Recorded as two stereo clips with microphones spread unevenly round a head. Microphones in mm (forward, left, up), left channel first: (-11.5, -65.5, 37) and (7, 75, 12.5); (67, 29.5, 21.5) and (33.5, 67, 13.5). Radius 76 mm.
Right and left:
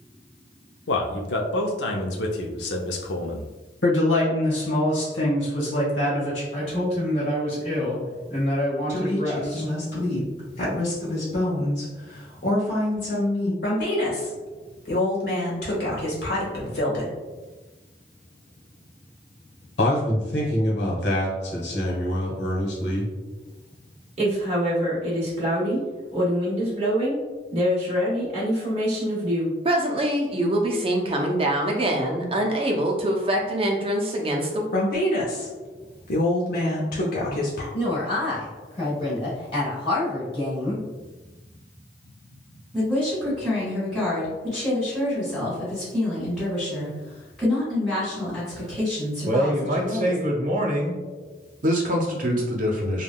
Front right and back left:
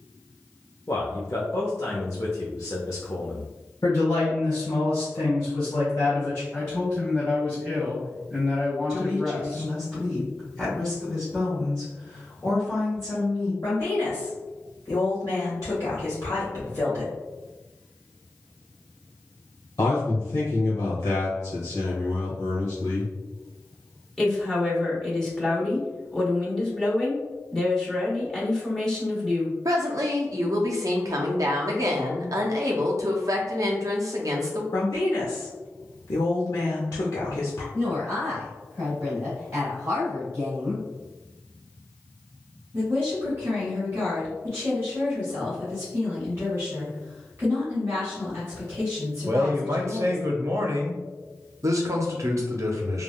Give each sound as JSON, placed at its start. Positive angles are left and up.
{"t": 0.9, "sound": "a man speaking", "azimuth_deg": -105, "distance_m": 0.6}
{"t": 3.8, "sound": "a man speaking", "azimuth_deg": -100, "distance_m": 1.1}
{"t": 6.5, "sound": "a man speaking", "azimuth_deg": -145, "distance_m": 1.6}
{"t": 8.9, "sound": "a woman speaking", "azimuth_deg": -130, "distance_m": 1.3}
{"t": 13.6, "sound": "a woman speaking", "azimuth_deg": -115, "distance_m": 1.3}
{"t": 19.8, "sound": "a man speaking", "azimuth_deg": -85, "distance_m": 1.1}
{"t": 24.2, "sound": "a woman speaking", "azimuth_deg": 30, "distance_m": 1.2}
{"t": 29.6, "sound": "a woman speaking", "azimuth_deg": 140, "distance_m": 0.5}
{"t": 34.7, "sound": "a woman speaking", "azimuth_deg": -70, "distance_m": 0.5}
{"t": 37.7, "sound": "a woman speaking", "azimuth_deg": -155, "distance_m": 1.5}
{"t": 42.7, "sound": "a woman speaking", "azimuth_deg": 170, "distance_m": 1.5}
{"t": 49.3, "sound": "a man speaking", "azimuth_deg": 115, "distance_m": 0.8}
{"t": 51.6, "sound": "a man speaking", "azimuth_deg": 120, "distance_m": 0.7}